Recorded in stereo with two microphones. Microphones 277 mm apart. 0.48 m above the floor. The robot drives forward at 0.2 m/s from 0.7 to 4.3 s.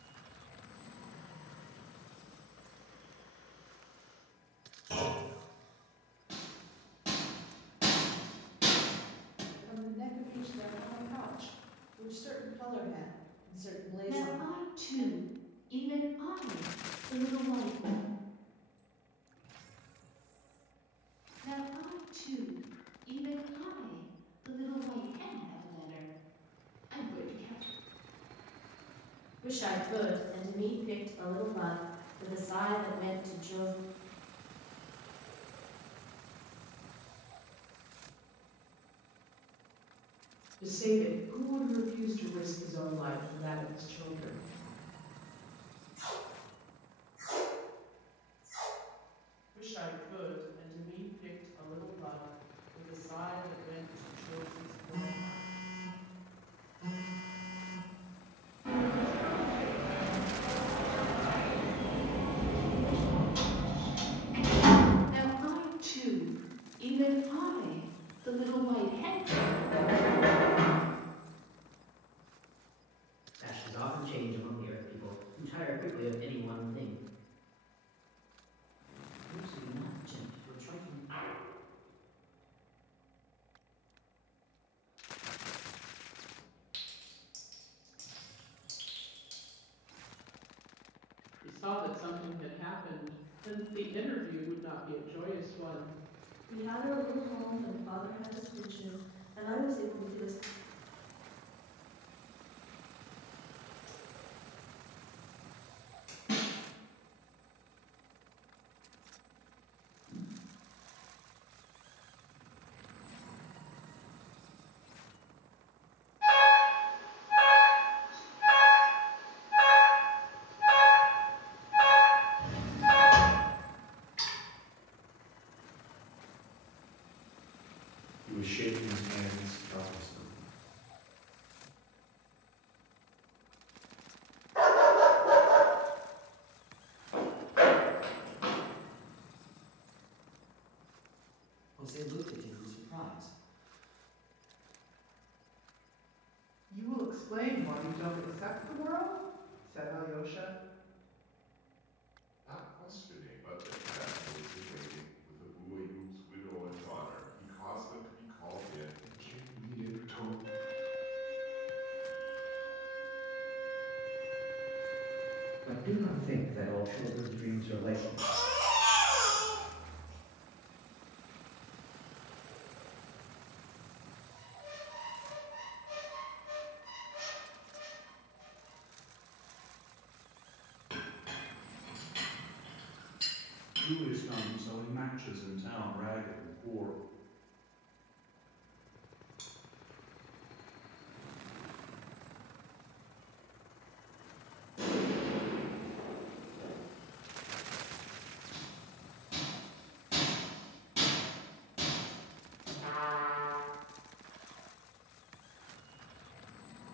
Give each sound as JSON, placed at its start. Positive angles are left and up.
{"t": 4.9, "sound": "a clunk", "side_deg": 40, "distance_m": 1.3}
{"t": 6.3, "sound": "a rattle", "side_deg": -25, "distance_m": 1.1}
{"t": 9.5, "sound": "a woman speaking", "side_deg": 0, "distance_m": 0.8}
{"t": 14.1, "sound": "a woman speaking", "side_deg": 15, "distance_m": 1.9}
{"t": 17.8, "sound": "a snare drum", "side_deg": -20, "distance_m": 1.0}
{"t": 21.4, "sound": "a woman speaking", "side_deg": 30, "distance_m": 1.0}
{"t": 27.6, "sound": "a piano", "side_deg": -15, "distance_m": 1.3}
{"t": 29.4, "sound": "a woman speaking", "side_deg": 30, "distance_m": 0.9}
{"t": 40.6, "sound": "a woman speaking", "side_deg": -15, "distance_m": 1.7}
{"t": 46.0, "sound": "tape being pulled", "side_deg": -25, "distance_m": 0.7}
{"t": 49.5, "sound": "a woman speaking", "side_deg": 5, "distance_m": 1.9}
{"t": 54.9, "sound": "a phone buzzing", "side_deg": -35, "distance_m": 1.2}
{"t": 58.6, "sound": "a sliding door", "side_deg": -5, "distance_m": 1.4}
{"t": 65.1, "sound": "a woman speaking", "side_deg": -5, "distance_m": 0.8}
{"t": 69.3, "sound": "knocking", "side_deg": 50, "distance_m": 0.7}
{"t": 73.4, "sound": "a man speaking", "side_deg": 45, "distance_m": 1.3}
{"t": 79.3, "sound": "a man speaking", "side_deg": 20, "distance_m": 1.5}
{"t": 81.1, "sound": "a clunk", "side_deg": -10, "distance_m": 1.2}
{"t": 86.7, "sound": "a clink", "side_deg": -30, "distance_m": 0.8}
{"t": 91.4, "sound": "a woman speaking", "side_deg": 25, "distance_m": 0.8}
{"t": 96.5, "sound": "a woman speaking", "side_deg": -10, "distance_m": 1.2}
{"t": 100.4, "sound": "a pop", "side_deg": 35, "distance_m": 1.3}
{"t": 106.3, "sound": "a snare drum", "side_deg": 40, "distance_m": 0.5}
{"t": 110.1, "sound": "a thud", "side_deg": 15, "distance_m": 1.7}
{"t": 116.2, "sound": "an alarm", "side_deg": -5, "distance_m": 0.9}
{"t": 122.4, "sound": "a drawer", "side_deg": 20, "distance_m": 0.8}
{"t": 124.2, "sound": "a splash", "side_deg": 40, "distance_m": 1.6}
{"t": 128.3, "sound": "a man speaking", "side_deg": 40, "distance_m": 1.0}
{"t": 134.6, "sound": "a dog barking", "side_deg": -5, "distance_m": 0.7}
{"t": 137.1, "sound": "a zipper", "side_deg": 80, "distance_m": 0.5}
{"t": 141.8, "sound": "a man speaking", "side_deg": 0, "distance_m": 1.9}
{"t": 146.7, "sound": "a woman speaking", "side_deg": -15, "distance_m": 1.4}
{"t": 152.4, "sound": "a man speaking", "side_deg": 5, "distance_m": 1.0}
{"t": 159.0, "sound": "a man speaking", "side_deg": 15, "distance_m": 1.3}
{"t": 160.4, "sound": "a violin", "side_deg": -5, "distance_m": 1.2}
{"t": 165.6, "sound": "a man speaking", "side_deg": -5, "distance_m": 1.3}
{"t": 167.9, "sound": "a baby crying", "side_deg": -10, "distance_m": 0.6}
{"t": 174.3, "sound": "a squeak", "side_deg": 35, "distance_m": 1.0}
{"t": 180.9, "sound": "a clink", "side_deg": -20, "distance_m": 0.7}
{"t": 183.8, "sound": "a man speaking", "side_deg": -30, "distance_m": 1.9}
{"t": 189.4, "sound": "chewing", "side_deg": 5, "distance_m": 0.7}
{"t": 194.8, "sound": "an explosion", "side_deg": 45, "distance_m": 0.6}
{"t": 198.5, "sound": "a rattle", "side_deg": -20, "distance_m": 1.2}
{"t": 202.8, "sound": "a trumpet", "side_deg": -30, "distance_m": 0.7}